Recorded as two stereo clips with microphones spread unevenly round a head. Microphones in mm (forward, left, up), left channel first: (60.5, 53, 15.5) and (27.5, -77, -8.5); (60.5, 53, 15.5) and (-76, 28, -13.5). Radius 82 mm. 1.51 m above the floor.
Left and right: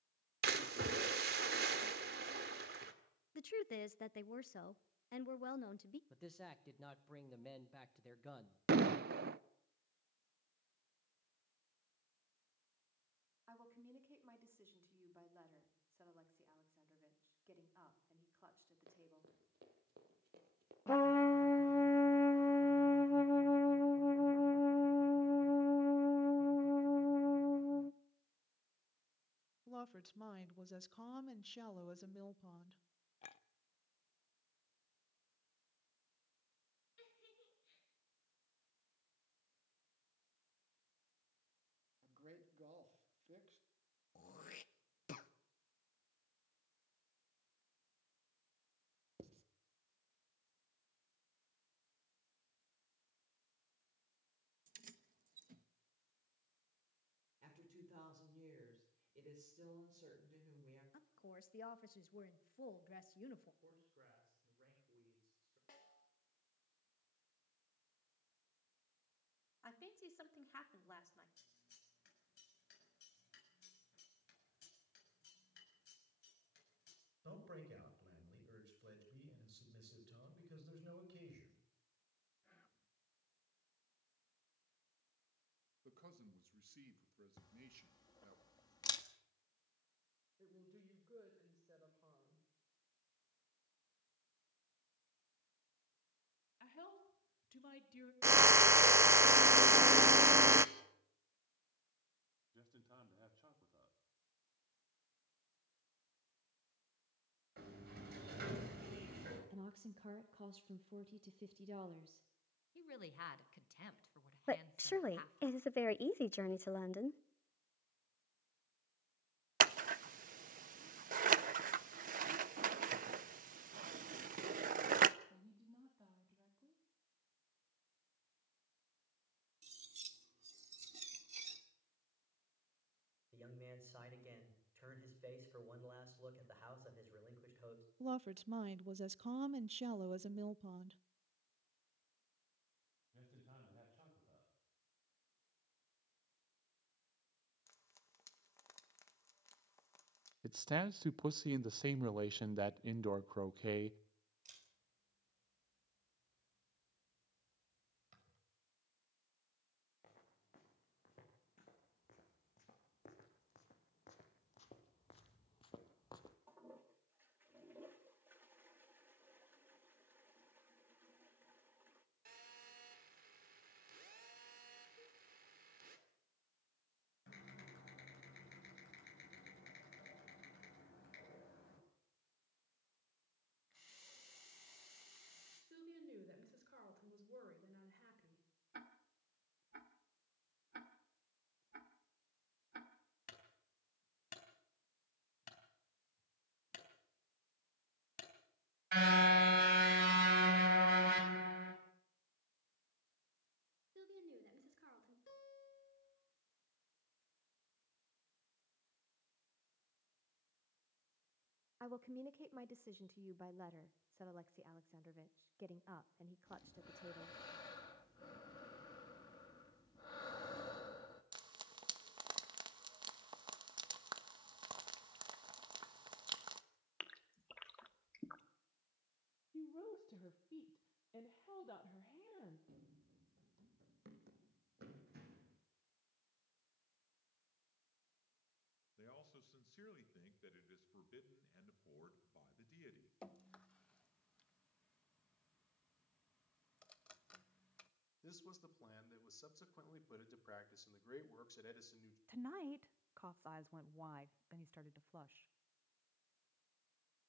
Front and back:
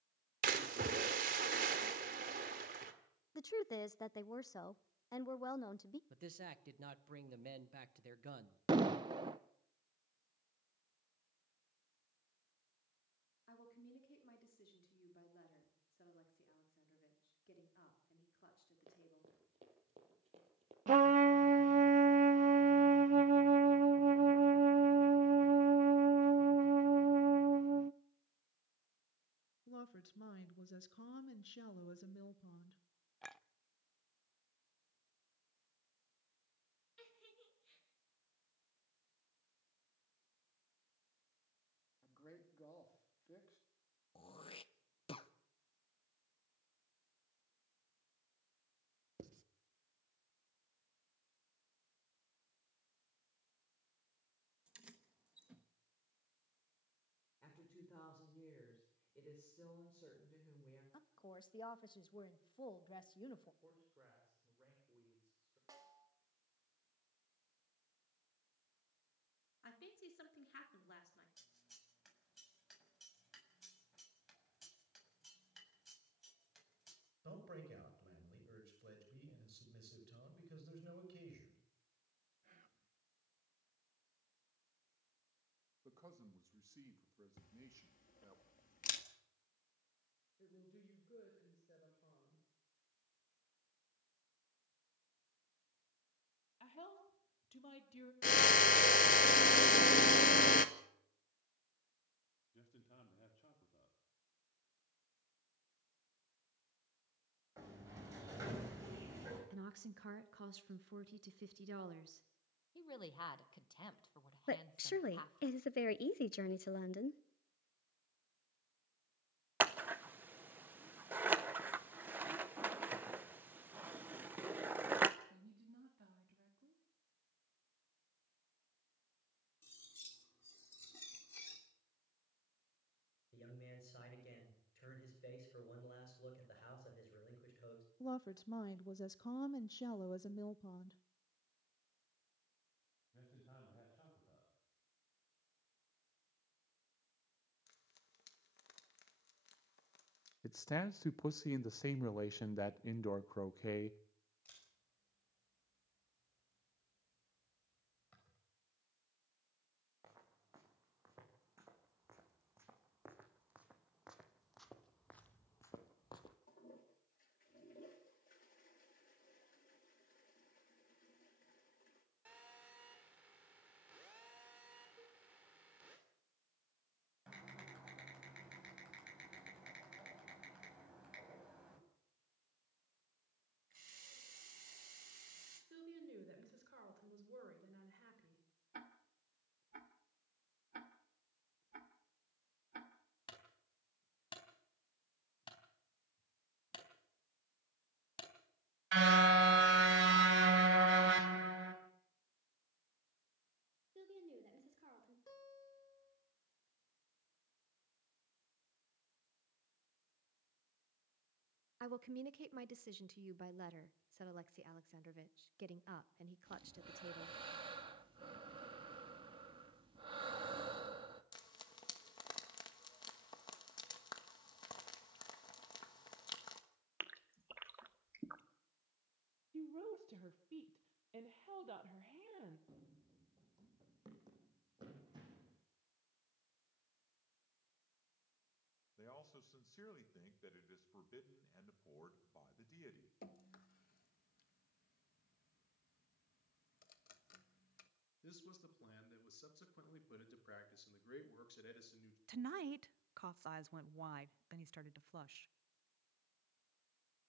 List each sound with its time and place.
0.4 s a splash: 125° right, 1.9 m
3.4 s a woman speaking: 75° left, 0.5 m
6.1 s a man speaking: 165° left, 1.2 m
8.7 s an explosion: 100° right, 0.6 m
13.5 s a woman speaking: 30° right, 3.5 m
18.9 s running footsteps: 110° right, 3.5 m
20.9 s a trumpet: 150° left, 0.6 m
29.7 s a woman speaking: 15° right, 1.1 m
33.2 s a clink: 90° left, 0.6 m
37.0 s a giggle: 95° left, 8.5 m
42.0 s a man speaking: 65° right, 3 m
44.1 s throat clearing: 60° left, 0.8 m
49.2 s writing: 145° right, 0.6 m
54.7 s keys jangling: 80° right, 1.2 m
57.4 s a woman speaking: 70° right, 5.5 m
60.9 s a woman speaking: 65° left, 1.6 m
63.6 s a man speaking: 90° right, 5 m
65.7 s a snare drum: 125° left, 3 m
69.6 s a woman speaking: 5° left, 3 m
71.4 s scissors: 100° left, 7 m
77.2 s a man speaking: 130° right, 7 m
82.4 s whispering: 160° left, 1.6 m
85.8 s a man speaking: 95° right, 2.5 m
87.4 s a camera shutter: 20° left, 1.7 m
90.4 s a woman speaking: 40° right, 6 m
96.6 s a woman speaking: 55° left, 3.5 m
98.2 s a drill: 30° right, 0.8 m
102.5 s a man speaking: 40° right, 2.5 m
107.6 s a sliding door: 95° right, 5.5 m
109.5 s a woman speaking: 165° right, 1.1 m
112.8 s a woman speaking: 70° left, 1.5 m
114.5 s a woman speaking: 5° left, 0.5 m
119.6 s scissors: 85° right, 0.6 m
125.3 s a woman speaking: straight behind, 3.5 m
129.6 s cutlery clinking: 65° right, 2.5 m
133.3 s a man speaking: 30° right, 6 m
138.0 s a woman speaking: 60° right, 0.5 m
143.1 s a man speaking: 60° right, 8.5 m
147.7 s frying: 5° left, 1.9 m
150.4 s a man speaking: 45° right, 0.5 m
154.4 s a camera shutter: 70° right, 5 m
160.0 s footsteps: 125° left, 6.5 m; by 166.4 s 35° left, 2 m
166.5 s a toilet flushing: 25° right, 2 m
172.2 s a phone buzzing: 85° right, 3 m
175.0 s a cowbell: 110° left, 6 m
177.3 s typing on a keyboard: 105° left, 8 m
183.7 s a running tap: 165° left, 5.5 m
185.7 s a woman speaking: 140° right, 6 m
188.7 s ticking: 125° right, 1.7 m
193.3 s a clunk: 60° left, 4 m
198.9 s a car horn: 145° right, 5.5 m
203.9 s a woman speaking: 110° right, 4 m
205.3 s a guitar: 75° left, 6.5 m
211.8 s a woman speaking: 175° left, 0.7 m
216.5 s breathing: 135° left, 1.4 m
221.3 s frying: 45° right, 1.1 m
227.0 s a gasp: 105° left, 1.0 m
229.5 s a woman speaking: 145° left, 1.3 m
232.7 s running footsteps: 95° right, 2.5 m; by 235.6 s 100° right, 4.5 m
239.0 s a man speaking: 80° left, 2.5 m
243.2 s dripping: straight ahead, 1.2 m
248.2 s a man speaking: 10° left, 3 m
252.3 s a woman speaking: 175° left, 0.5 m